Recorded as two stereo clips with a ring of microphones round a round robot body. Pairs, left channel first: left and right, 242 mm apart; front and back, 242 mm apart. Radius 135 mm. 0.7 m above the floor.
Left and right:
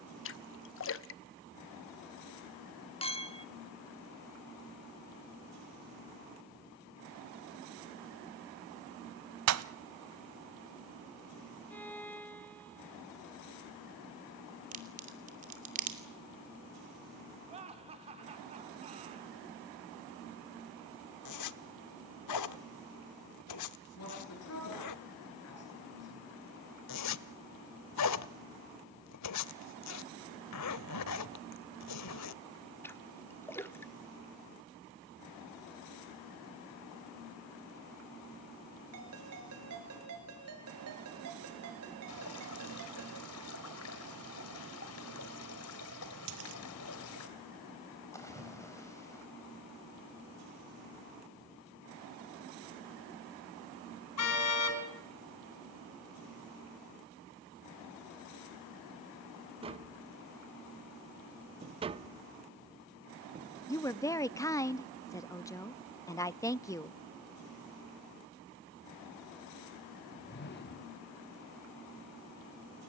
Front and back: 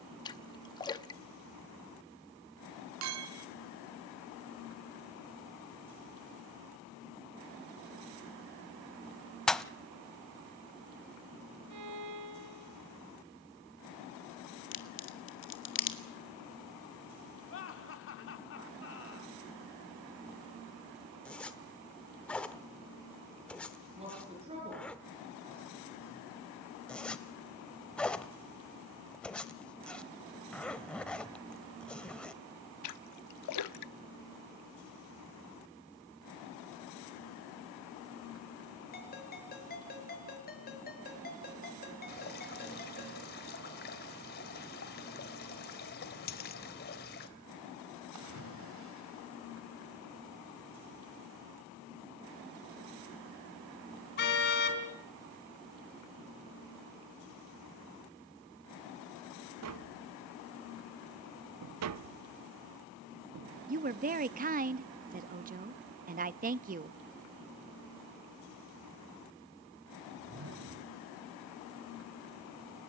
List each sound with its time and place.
0.2 s a splash: 70° left, 0.8 m
3.0 s a clink: 155° left, 1.1 m
9.5 s a pop: 85° right, 0.7 m
11.7 s a violin: 175° left, 1.2 m
14.7 s a crack: 30° right, 2.5 m
17.5 s laughter: 25° right, 2.5 m
21.2 s a zipper: 85° left, 0.9 m
24.0 s a woman speaking: 110° left, 9 m
26.9 s a zipper: 85° left, 0.7 m
32.8 s a splash: 10° left, 0.7 m
38.9 s a ringtone: 50° right, 5.5 m
42.1 s dripping: 55° left, 2.5 m
46.3 s a dropped coin: 50° right, 1.9 m
48.1 s a splash: 170° left, 5 m
54.2 s a car horn: 55° left, 3 m
59.6 s tapping: 160° right, 0.5 m
63.7 s a woman speaking: 160° left, 0.5 m
70.1 s a whoosh: 135° left, 0.9 m